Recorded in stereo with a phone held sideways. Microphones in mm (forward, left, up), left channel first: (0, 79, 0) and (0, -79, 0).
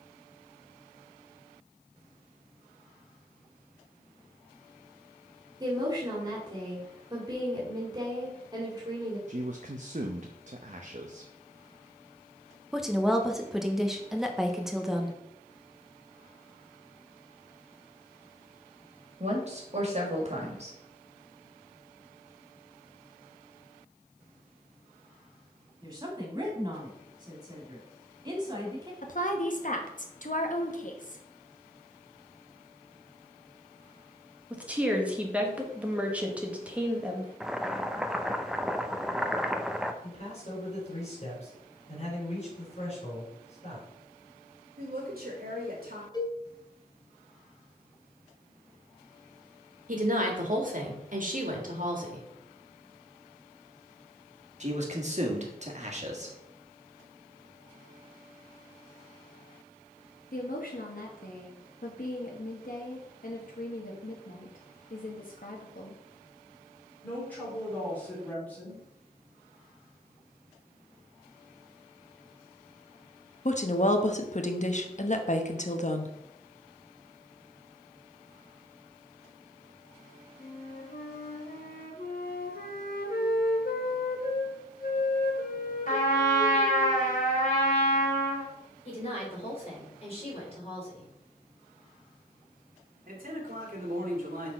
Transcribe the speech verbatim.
The emotion on that day, of being at midday and of dreaming that she was consumed to ashes. Put in a well-buttered pudding dish and let bake until done. Once or several times. There's something written on it, said Cedric. Inside the case. Apply these facts to our own case. With tears, he begged the merchant to detain them. He passed over the three steps, and having reached the threshold, stopped. We look at your area, Tom. He denied the whole thing, and she went to Halsey. She was consumed to ashes. The emotion on that day, of being at midday and of dreaming of midnight, is indescribable. No trouble at all, said Remsen. Put in a well-buttered pudding dish and let bake until done. He denied the whole thing, and she went to Halsey. At ten o'clock in the morning, July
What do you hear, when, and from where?
5.6 s a woman speaking: 25° right (ahead or behind), 2 m
9.3 s a man speaking: 50° right (ahead or behind), 0.7 m
12.7 s a woman speaking: centre (ahead or behind), 0.9 m
19.2 s a woman speaking: 45° right (ahead or behind), 2.0 m
25.8 s a woman speaking: 25° right (ahead or behind), 2.5 m
29.0 s a woman speaking: 55° left (ahead or behind), 1.2 m
34.5 s a woman speaking: 10° right (ahead or behind), 1.3 m
37.4 s boiling: 5° right (ahead or behind), 0.6 m
40.0 s a man speaking: 45° left (ahead or behind), 4 m
44.8 s a woman speaking: 65° right (ahead or behind), 1.8 m
46.1 s a cowbell: 25° left (ahead or behind), 2.5 m
49.9 s a woman speaking: 55° right (ahead or behind), 1.7 m
54.6 s a man speaking: 45° right (ahead or behind), 1.6 m
60.3 s a woman speaking: 60° left (ahead or behind), 1.1 m
67.0 s a woman speaking: 10° left (ahead or behind), 3 m
73.5 s a woman speaking: 50° left (ahead or behind), 0.9 m
80.4 s a flute: 65° left (ahead or behind), 1.2 m
85.9 s a trumpet: 50° left (ahead or behind), 2.5 m
88.8 s a woman speaking: 40° left (ahead or behind), 3.5 m
93.1 s a man speaking: 65° right (ahead or behind), 2 m